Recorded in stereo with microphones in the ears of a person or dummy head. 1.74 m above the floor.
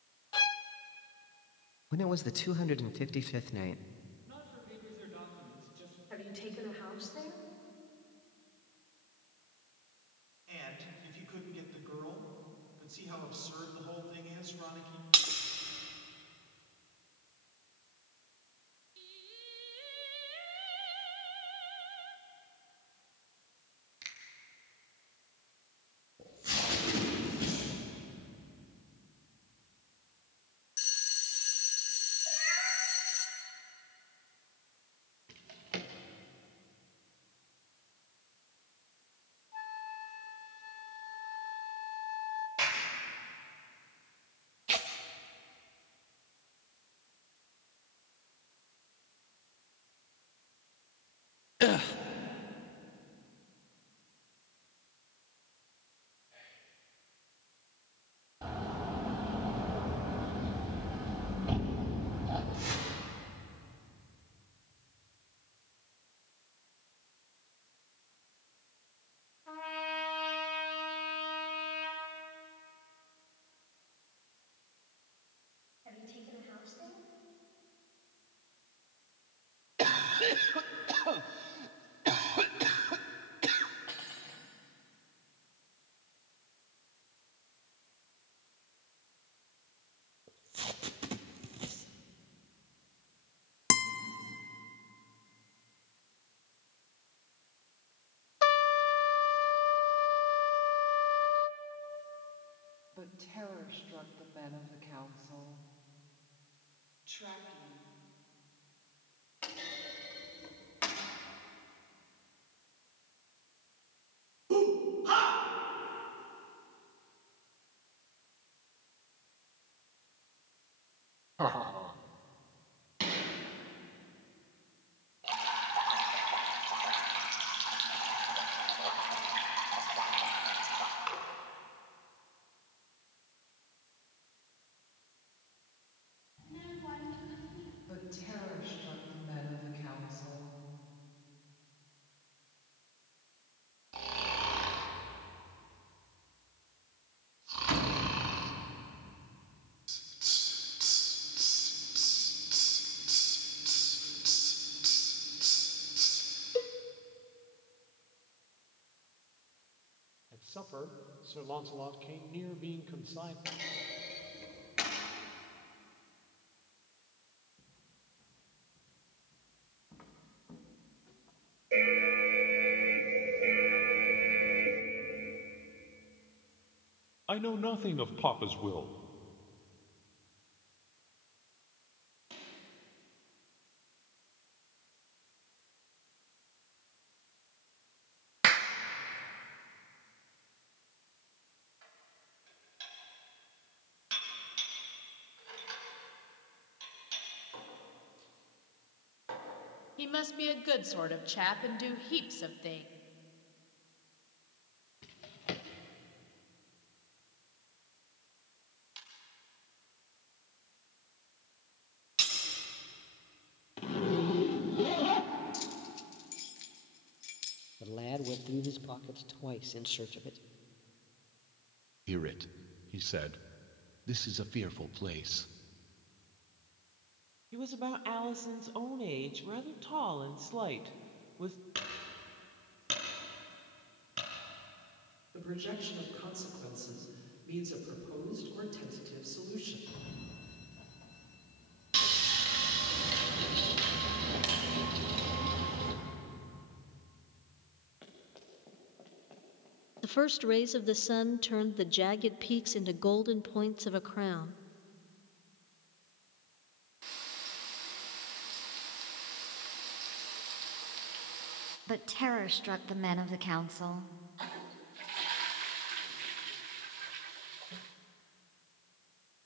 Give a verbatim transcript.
When it was the two hundred fifty-fifth night. Ugh. Oh. At supper, Sir Launcelot came near being consigned. I know nothing of Papa's will. He must be a good sort of chap and do heaps of things. The lad went through his pockets twice in search of it. Hear it, he said. This is a fearful place. He was about Alison's own age, rather tall and slight, with... The projection of consequences means a proposed or tentative solution. The first rays of the sun turned the jagged peaks into golden points of a crown. But terror struck the men of the council.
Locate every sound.
0.3 s a violin: 25° left (ahead or behind), 0.5 m
1.9 s a man speaking: 45° left (ahead or behind), 0.7 m
4.3 s a man speaking: 55° right (ahead or behind), 4.5 m
6.1 s a woman speaking: 5° right (ahead or behind), 5.5 m
10.5 s a man speaking: 85° right, 6 m
15.1 s breaking glass: 30° right (ahead or behind), 2 m
19.0 s singing: 70° right (ahead or behind), 1.3 m
24.0 s a finger snap: 60° right (ahead or behind), 3.5 m
26.2 s tape being pulled: 20° right (ahead or behind), 9 m
30.8 s a bell: 50° left (ahead or behind), 2.0 m
32.3 s a cat meowing: 55° right (ahead or behind), 7.5 m
35.3 s a drawer: 40° right (ahead or behind), 1.5 m
39.5 s a flute: 60° left (ahead or behind), 1.3 m
42.6 s a clap: 20° right (ahead or behind), 6.5 m
44.7 s tearing paper: 35° right (ahead or behind), 1.5 m
51.6 s a gasp: 45° left (ahead or behind), 0.9 m
56.3 s whispering: 5° right (ahead or behind), 2.5 m
58.4 s a door slam: 20° right (ahead or behind), 6.5 m
62.5 s a whoosh: 55° right (ahead or behind), 6 m
69.5 s a trumpet: 5° left (ahead or behind), 4.5 m
75.8 s a woman speaking: 30° right (ahead or behind), 9 m
79.8 s a cough: 35° right (ahead or behind), 0.9 m
83.9 s cutlery clinking: 10° right (ahead or behind), 3 m
90.3 s tape being pulled: 30° right (ahead or behind), 0.9 m
93.7 s a guitar: 50° left (ahead or behind), 1.0 m
98.4 s a trumpet: 65° left (ahead or behind), 0.7 m
102.9 s a woman speaking: 15° right (ahead or behind), 3 m
107.1 s a woman speaking: 50° right (ahead or behind), 5 m
109.4 s a clunk: 5° left (ahead or behind), 4.5 m
114.5 s a shout: 65° right (ahead or behind), 1.8 m
121.4 s laughter: 15° right (ahead or behind), 0.9 m
123.0 s a gunshot: 45° right (ahead or behind), 4 m
125.2 s dripping: 55° right (ahead or behind), 9 m
131.1 s a splash: 5° right (ahead or behind), 5.5 m
136.4 s a child speaking: 20° left (ahead or behind), 9.5 m
137.8 s a woman speaking: 15° left (ahead or behind), 9 m
143.9 s snoring: 85° right, 3.5 m
147.7 s a door slam: 70° right (ahead or behind), 3.5 m
149.9 s a hiss: 80° right, 4 m
156.6 s a cowbell: 20° left (ahead or behind), 1.0 m
160.3 s a man speaking: 10° right (ahead or behind), 2 m
163.4 s a clunk: 5° right (ahead or behind), 6 m
167.6 s footsteps: 15° right (ahead or behind), 6 m; by 171.4 s 15° left (ahead or behind), 4 m
171.7 s an alarm: 50° right (ahead or behind), 1.3 m
177.3 s a man speaking: 15° left (ahead or behind), 1.3 m
182.3 s a gunshot: 30° right (ahead or behind), 3 m
188.4 s a clap: 35° right (ahead or behind), 0.9 m
191.8 s dishes clattering: 70° right (ahead or behind), 7 m
197.5 s a clink: 80° right, 5.5 m
200.0 s a woman speaking: 80° left, 1.5 m
205.0 s a drawer: 25° left (ahead or behind), 1.0 m
209.0 s a ringtone: 30° right (ahead or behind), 7.5 m
212.2 s breaking glass: 50° right (ahead or behind), 8.5 m
213.8 s a zipper: 35° left (ahead or behind), 1.6 m
215.5 s keys jangling: 55° left (ahead or behind), 1.6 m
217.8 s a man speaking: 30° left (ahead or behind), 1.0 m
222.1 s a man speaking: 45° right (ahead or behind), 0.8 m
227.5 s a woman speaking: 30° right (ahead or behind), 1.0 m
231.8 s a clunk: 35° right (ahead or behind), 5.5 m
235.3 s a man speaking: 75° right (ahead or behind), 6.5 m
239.9 s a sliding door: 35° left (ahead or behind), 4.5 m
241.9 s sawing: 45° right (ahead or behind), 3 m
248.0 s running footsteps: 5° right (ahead or behind), 7.5 m; by 251.0 s 10° right (ahead or behind), 9 m
250.0 s a woman speaking: 60° left (ahead or behind), 0.5 m
257.0 s frying: 40° right (ahead or behind), 0.9 m
261.9 s a woman speaking: 55° right (ahead or behind), 0.8 m
264.4 s a toilet flushing: 40° right (ahead or behind), 1.2 m